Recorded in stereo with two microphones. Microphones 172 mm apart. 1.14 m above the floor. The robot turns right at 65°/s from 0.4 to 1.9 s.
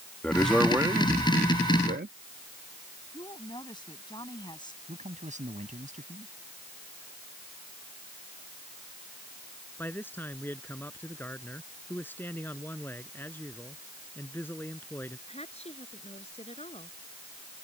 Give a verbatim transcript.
That is our way? That? You won't notice that Johnny has... You'll come to us in the winter, Mister Finn? By this time we had come up to the gardener, who was standing on one leg, as usual, and busily employed... Perhaps she hasn't noticed it at all.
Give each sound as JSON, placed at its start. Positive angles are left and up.
{"t": 0.2, "sound": "a man speaking", "azimuth_deg": 170}
{"t": 3.1, "sound": "a woman speaking", "side_deg": 25}
{"t": 4.9, "sound": "a man speaking", "side_deg": -45}
{"t": 9.8, "sound": "a man speaking", "side_deg": 10}
{"t": 15.3, "sound": "a woman speaking", "side_deg": 35}